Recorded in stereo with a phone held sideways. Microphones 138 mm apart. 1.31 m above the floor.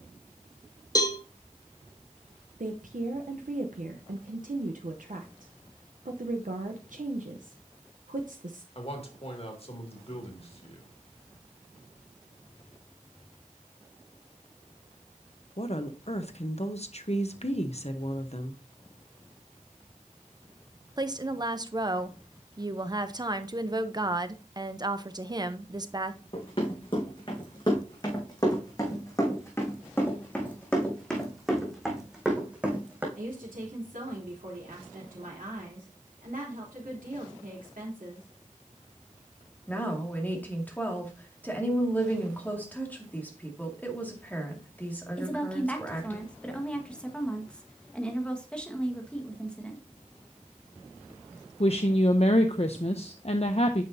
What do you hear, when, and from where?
0.9 s a cowbell: 25° left (ahead or behind), 1.1 m
2.6 s a woman speaking: 75° right (ahead or behind), 0.8 m
8.8 s a man speaking: 45° left (ahead or behind), 1.9 m
15.6 s a woman speaking: 50° left (ahead or behind), 0.9 m
21.0 s a woman speaking: 30° right (ahead or behind), 0.7 m
26.3 s running footsteps: 45° left (ahead or behind), 4.5 m; by 33.0 s 15° right (ahead or behind), 3.5 m
33.1 s a woman speaking: 85° right, 3.5 m
39.7 s a woman speaking: 15° left (ahead or behind), 2 m
45.2 s a woman speaking: 10° left (ahead or behind), 1.6 m
51.6 s a woman speaking: 50° left (ahead or behind), 0.6 m